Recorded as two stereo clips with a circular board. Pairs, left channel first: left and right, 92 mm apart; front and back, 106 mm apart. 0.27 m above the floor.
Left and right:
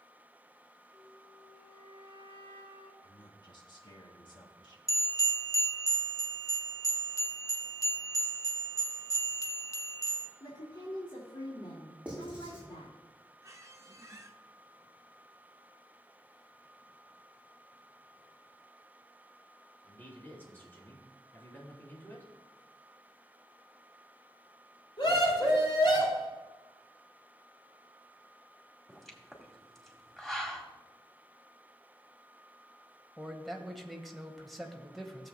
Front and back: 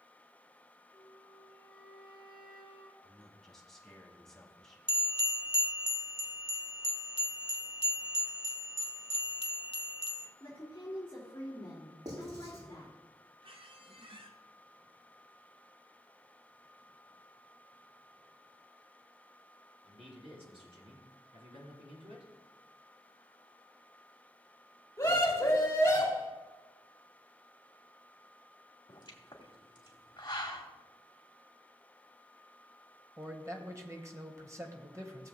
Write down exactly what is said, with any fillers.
And you're just scared and selfish. The companions of free men don't like that. Indeed it is, Mister Jimmy. Have you been looking into it? Or that which makes no perceptible difference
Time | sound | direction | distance
0.9 | a flute | 85° left | 4 m
3.0 | a man speaking | 85° left | 2 m
4.9 | a bell | 35° left | 1.0 m
10.4 | a woman speaking | 60° left | 3 m
12.1 | writing | 165° right | 5 m
13.4 | a squeak | 145° right | 1.0 m
19.8 | a man speaking | 160° left | 3.5 m
25.0 | a scream | 65° left | 3.5 m
28.9 | a pop | 5° left | 2.0 m
33.2 | a man speaking | straight behind | 1.2 m